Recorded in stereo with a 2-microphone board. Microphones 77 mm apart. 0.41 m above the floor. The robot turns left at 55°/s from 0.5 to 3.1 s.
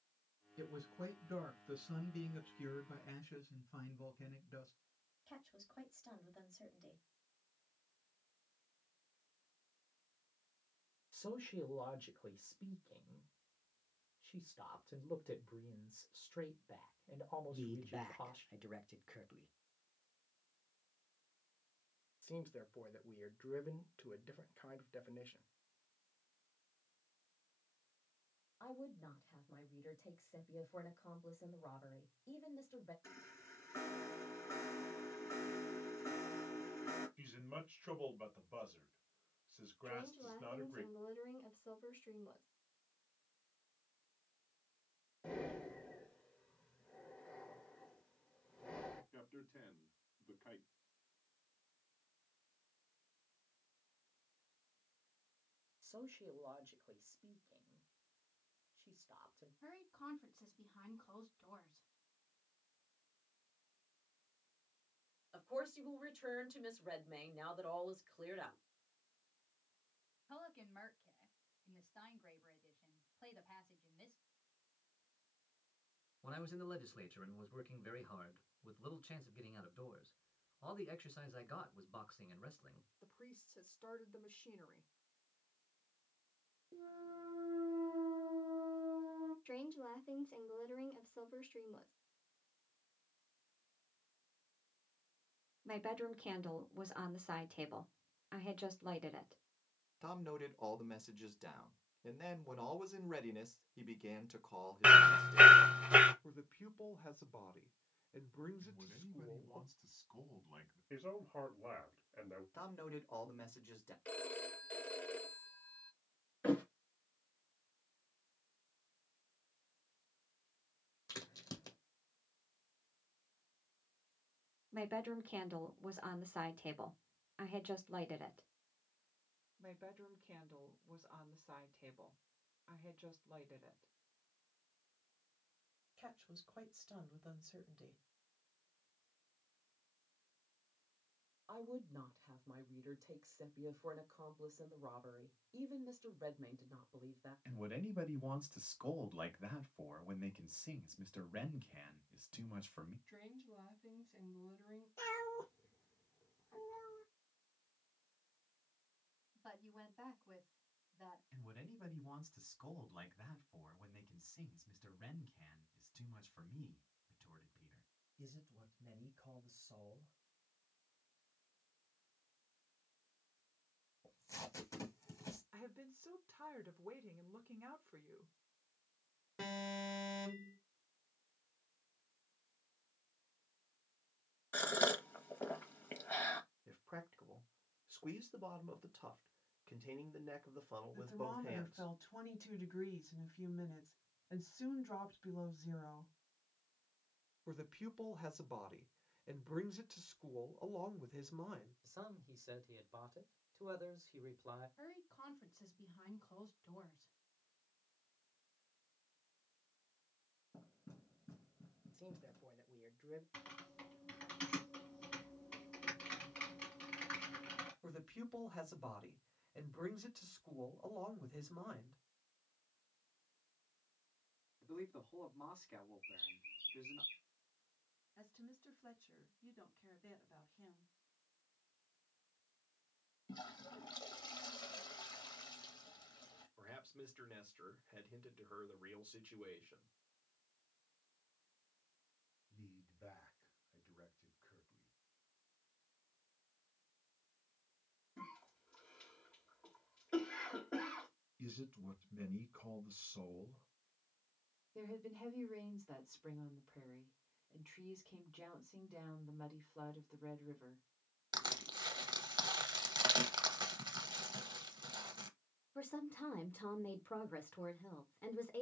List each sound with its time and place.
0.6 s a man speaking: 95° right, 2.5 m; by 4.7 s 125° left, 2.5 m
5.3 s a woman speaking: 5° left (ahead or behind), 3 m
11.1 s a man speaking: 25° left (ahead or behind), 1.3 m
17.5 s a man speaking: 10° right (ahead or behind), 0.8 m
22.2 s a man speaking: 25° left (ahead or behind), 0.9 m
28.6 s a woman speaking: 35° left (ahead or behind), 1.5 m
33.0 s a chime: 40° left (ahead or behind), 3 m
37.2 s a man speaking: 15° right (ahead or behind), 1.9 m
39.8 s a woman speaking: 25° left (ahead or behind), 1.7 m
45.2 s breathing: 15° left (ahead or behind), 1.0 m
49.1 s a man speaking: 20° left (ahead or behind), 2.5 m
55.8 s a man speaking: 35° right (ahead or behind), 1.1 m
59.6 s a woman speaking: 10° left (ahead or behind), 3 m
65.3 s a woman speaking: 5° right (ahead or behind), 2 m
70.3 s a woman speaking: 15° left (ahead or behind), 1.9 m
76.2 s a man speaking: 25° left (ahead or behind), 1.8 m
83.0 s a woman speaking: 20° left (ahead or behind), 0.9 m
86.7 s a clunk: 70° right (ahead or behind), 0.8 m
89.5 s a woman speaking: 20° left (ahead or behind), 0.8 m
95.7 s a woman speaking: 15° right (ahead or behind), 0.8 m
100.0 s a man speaking: 5° right (ahead or behind), 1.1 m
104.8 s hammering: 15° right (ahead or behind), 0.6 m
106.2 s a man speaking: 25° left (ahead or behind), 0.9 m
108.6 s a man speaking: centre (ahead or behind), 2.5 m
110.9 s a man speaking: 5° right (ahead or behind), 1.3 m
112.5 s a man speaking: 35° left (ahead or behind), 1.6 m
114.0 s a phone ringing: 20° left (ahead or behind), 0.6 m
116.4 s a thud: 20° left (ahead or behind), 2.5 m
121.1 s a crack: 55° left (ahead or behind), 1.3 m
124.7 s a woman speaking: 20° right (ahead or behind), 0.9 m
129.6 s a woman speaking: 20° right (ahead or behind), 1.0 m
136.0 s a woman speaking: 10° right (ahead or behind), 2 m
141.5 s a woman speaking: 50° right (ahead or behind), 1.4 m
147.4 s a man speaking: 15° right (ahead or behind), 1.4 m
153.1 s a woman speaking: centre (ahead or behind), 3.5 m
155.0 s a cat meowing: 35° left (ahead or behind), 2 m
159.3 s a woman speaking: centre (ahead or behind), 3 m
161.3 s a man speaking: 10° left (ahead or behind), 3.5 m
168.2 s a man speaking: 40° right (ahead or behind), 1.8 m
174.0 s tape being pulled: 45° left (ahead or behind), 2 m
175.5 s a woman speaking: 30° right (ahead or behind), 0.9 m
179.4 s an alarm: centre (ahead or behind), 2.5 m
184.5 s a gasp: 25° left (ahead or behind), 0.8 m
186.7 s a man speaking: 20° right (ahead or behind), 1.0 m
190.9 s a woman speaking: 45° left (ahead or behind), 2 m
197.5 s a man speaking: 5° right (ahead or behind), 0.9 m
201.8 s a man speaking: 45° right (ahead or behind), 1.1 m
204.8 s a woman speaking: 45° left (ahead or behind), 1.5 m
210.5 s knocking: 40° left (ahead or behind), 3.5 m
211.9 s a man speaking: 10° right (ahead or behind), 1.1 m
213.3 s typing on a keyboard: 15° left (ahead or behind), 2.0 m
217.8 s a man speaking: centre (ahead or behind), 2.5 m
224.6 s a man speaking: 20° left (ahead or behind), 3 m
226.0 s a bird: 40° left (ahead or behind), 3.5 m
228.2 s a woman speaking: 25° left (ahead or behind), 2.5 m
233.3 s a toilet flushing: 80° left, 0.6 m
236.6 s a man speaking: 20° right (ahead or behind), 1.5 m
242.5 s a man speaking: 35° left (ahead or behind), 2 m
248.2 s a cough: 15° left (ahead or behind), 1.4 m
251.4 s a man speaking: 20° right (ahead or behind), 1.9 m
254.8 s a woman speaking: 5° right (ahead or behind), 1.7 m
261.3 s crushing: 75° right (ahead or behind), 0.6 m
265.8 s a woman speaking: 25° left (ahead or behind), 1.1 m